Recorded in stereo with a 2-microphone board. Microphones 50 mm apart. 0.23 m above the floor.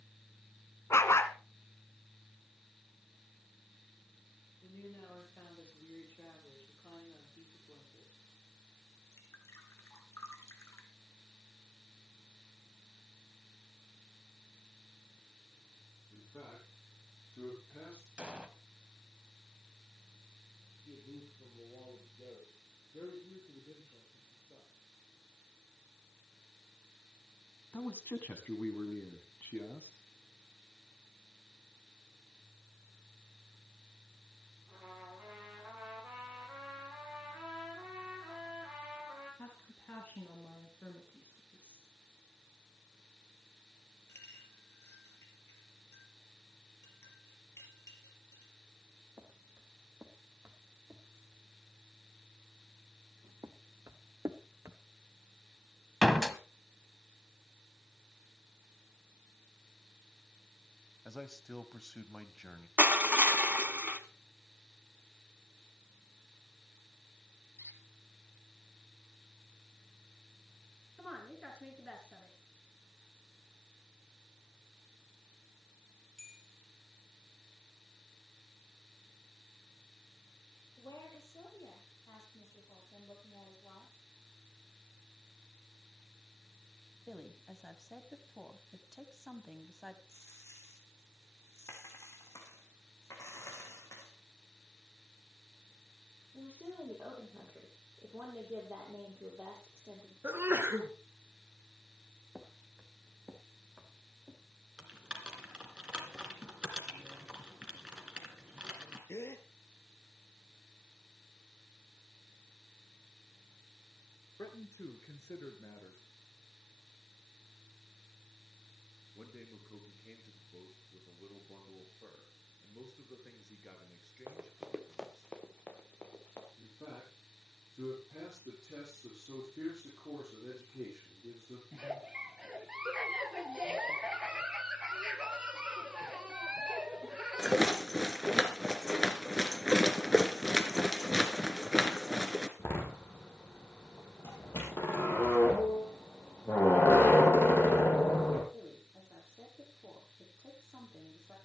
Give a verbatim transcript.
The noon hour found us weary travelers reclining on seats of blankets. In fact, to have passed he had moved from a wall of dirt. Very easily difficult to stop. How was Chichester we were near? She asked. Have compassion on my infirmities. As I still pursued my journey. Come on, we've got to make the best of it. Where is Sylvia? Asked Mister Fulton, looking at his watch. Billy, as I've said before, it takes something besides... We're still in the open country, if one may give that name to a vast extent of... Breton, too, considered matters. One day Mukoki came to the boat with a little bundle of fur, and most of the things he got in exchange were lost. In fact, to have passed the tests of so fierce a course of education gives them...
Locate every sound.
0.9 s a dog barking: 65° left (ahead or behind), 1.0 m
4.6 s a woman speaking: 50° left (ahead or behind), 6.5 m
9.1 s dripping: 65° left (ahead or behind), 3 m
16.1 s a man speaking: 30° left (ahead or behind), 8.5 m
18.2 s an explosion: 20° right (ahead or behind), 1.0 m
20.8 s a man speaking: 25° left (ahead or behind), 6 m
27.7 s a man speaking: 35° left (ahead or behind), 1.9 m
34.7 s a trumpet: 25° right (ahead or behind), 8.5 m
39.4 s a woman speaking: 35° left (ahead or behind), 4 m
44.1 s a clink: 75° left (ahead or behind), 4 m
49.2 s footsteps: 30° right (ahead or behind), 3 m; by 54.8 s 55° right (ahead or behind), 1.7 m
56.0 s a door slam: 5° left (ahead or behind), 1.3 m
61.0 s a man speaking: 15° left (ahead or behind), 1.2 m
62.8 s crushing: 30° right (ahead or behind), 1.3 m
67.6 s a squeak: 55° left (ahead or behind), 1.4 m
71.0 s a woman speaking: 15° left (ahead or behind), 3.5 m
76.2 s a bell: 10° left (ahead or behind), 1.2 m
80.8 s a woman speaking: 80° left, 6 m
87.1 s a woman speaking: 5° left (ahead or behind), 1.8 m
90.1 s a dropped coin: 85° left, 4 m
96.3 s a woman speaking: 30° right (ahead or behind), 8.5 m
100.2 s a sneeze: 45° right (ahead or behind), 2 m
102.3 s footsteps: 10° right (ahead or behind), 3 m
104.8 s typing on a keyboard: 15° right (ahead or behind), 3 m
109.1 s a gasp: 60° left (ahead or behind), 1.4 m
114.4 s a man speaking: 70° left (ahead or behind), 3 m
119.2 s a man speaking: 10° left (ahead or behind), 4 m
124.3 s running footsteps: 45° right (ahead or behind), 1.2 m; by 126.5 s 40° left (ahead or behind), 3.5 m
126.6 s a man speaking: 15° right (ahead or behind), 7 m
131.7 s a giggle: 20° right (ahead or behind), 0.9 m
137.4 s a rattle: centre (ahead or behind), 1.5 m
142.6 s a door slam: 55° left (ahead or behind), 5.5 m
148.5 s a woman speaking: 20° right (ahead or behind), 8 m